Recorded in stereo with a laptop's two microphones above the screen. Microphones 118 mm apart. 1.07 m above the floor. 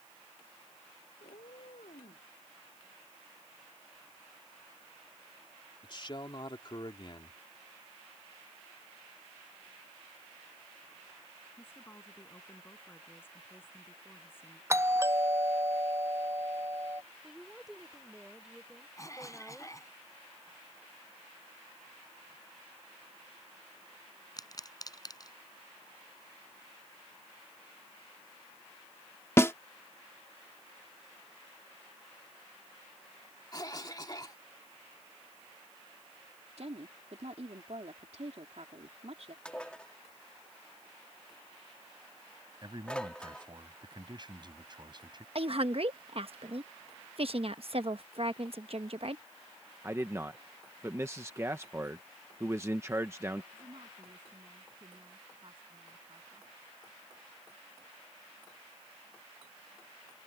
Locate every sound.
1.2 s a cat meowing: 85° left
5.8 s a man speaking: 45° left (ahead or behind)
11.6 s a woman speaking: 20° left (ahead or behind)
14.7 s a doorbell: 20° right (ahead or behind)
17.2 s a woman speaking: 5° right (ahead or behind)
19.0 s a cough: 30° left (ahead or behind)
24.4 s a pop: 35° left (ahead or behind)
29.4 s a snare drum: 20° left (ahead or behind)
33.5 s a cough: 35° left (ahead or behind)
36.6 s a woman speaking: 65° right (ahead or behind)
39.5 s dishes clattering: 10° left (ahead or behind)
42.6 s a man speaking: 40° right (ahead or behind)
45.4 s a woman speaking: 55° right (ahead or behind)
49.8 s a man speaking: 20° right (ahead or behind)
53.5 s a woman speaking: 45° right (ahead or behind)